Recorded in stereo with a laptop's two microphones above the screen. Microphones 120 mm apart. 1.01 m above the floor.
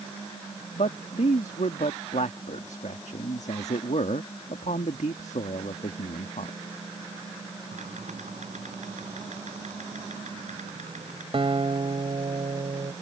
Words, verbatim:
But these were but blackbird scratchings, as it were, upon the deep soil of the human heart.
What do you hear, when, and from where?
0.8 s a man speaking: 80° left
7.7 s typing on a keyboard: 85° right
11.3 s a guitar: 50° right (ahead or behind)